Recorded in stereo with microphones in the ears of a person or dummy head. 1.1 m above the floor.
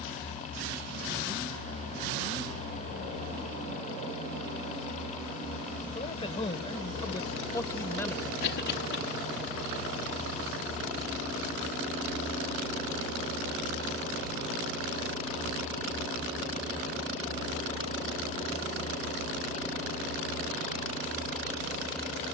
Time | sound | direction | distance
6.0 | a man speaking | 30° left (ahead or behind) | ?
8.4 | a cough | 60° left (ahead or behind) | ?